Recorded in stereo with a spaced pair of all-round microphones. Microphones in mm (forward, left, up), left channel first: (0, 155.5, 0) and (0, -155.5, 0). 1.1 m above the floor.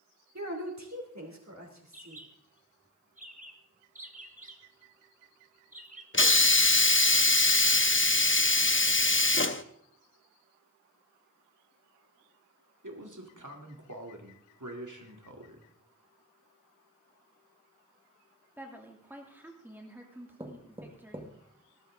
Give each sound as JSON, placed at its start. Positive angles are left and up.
{"t": 0.3, "sound": "a woman speaking", "side_deg": -60, "distance_m": 3.0}
{"t": 1.9, "sound": "a bird", "side_deg": -25, "distance_m": 1.4}
{"t": 6.1, "sound": "a hiss", "side_deg": 40, "distance_m": 0.6}
{"t": 12.8, "sound": "a man speaking", "side_deg": -75, "distance_m": 2.0}
{"t": 18.6, "sound": "a woman speaking", "side_deg": -5, "distance_m": 2.5}
{"t": 20.4, "sound": "knocking", "side_deg": -15, "distance_m": 1.6}